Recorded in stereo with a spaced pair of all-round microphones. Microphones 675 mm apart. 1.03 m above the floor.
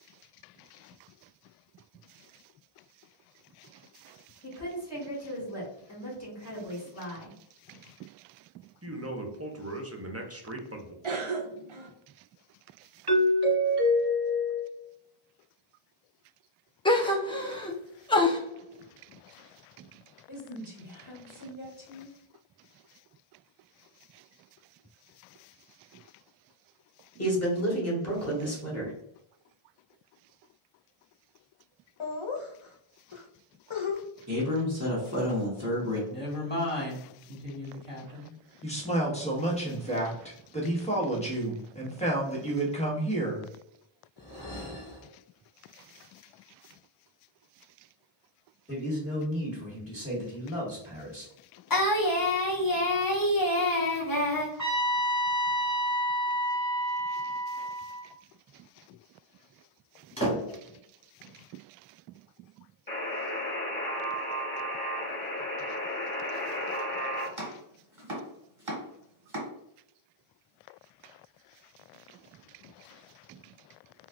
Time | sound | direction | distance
4.4 | a woman speaking | 20° left (ahead or behind) | 1.7 m
8.8 | a man speaking | 25° right (ahead or behind) | 0.5 m
11.0 | a cough | 50° right (ahead or behind) | 0.6 m
13.1 | a doorbell | 35° right (ahead or behind) | 1.6 m
16.9 | a gasp | 10° left (ahead or behind) | 0.5 m
20.3 | a woman speaking | 35° left (ahead or behind) | 1.2 m
27.2 | a woman speaking | 20° left (ahead or behind) | 1.4 m
32.0 | laughter | 45° left (ahead or behind) | 0.7 m
34.3 | a man speaking | 25° right (ahead or behind) | 0.9 m
36.1 | a woman speaking | 15° left (ahead or behind) | 1.5 m
38.6 | a man speaking | 10° left (ahead or behind) | 1.0 m
44.2 | a whoosh | 55° left (ahead or behind) | 1.6 m
48.7 | a man speaking | 10° right (ahead or behind) | 1.4 m
51.7 | singing | 30° left (ahead or behind) | 0.9 m
54.6 | a trumpet | 25° right (ahead or behind) | 0.7 m
60.2 | a door slam | 10° left (ahead or behind) | 1.4 m
62.9 | a buzzer | 15° left (ahead or behind) | 1.3 m
67.4 | chopping | 45° right (ahead or behind) | 1.6 m